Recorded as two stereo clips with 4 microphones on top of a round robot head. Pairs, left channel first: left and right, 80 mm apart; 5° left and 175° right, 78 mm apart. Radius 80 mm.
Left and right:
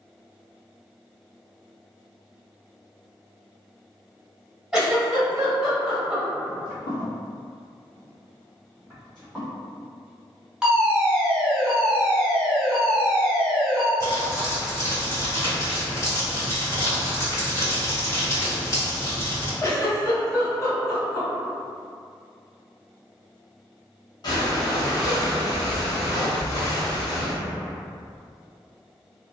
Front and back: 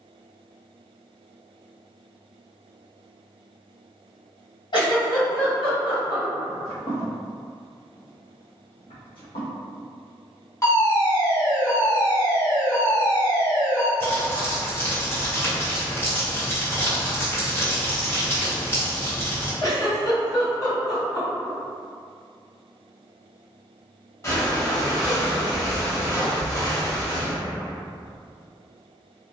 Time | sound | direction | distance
4.7 | a giggle | 10° right | 1.6 m
6.5 | footsteps | 80° left | 1.5 m
10.6 | a fire alarm | 10° right | 1.8 m
14.0 | crumpling | 55° left | 1.4 m
19.6 | a giggle | 45° left | 1.2 m
24.2 | breathing | 60° left | 0.9 m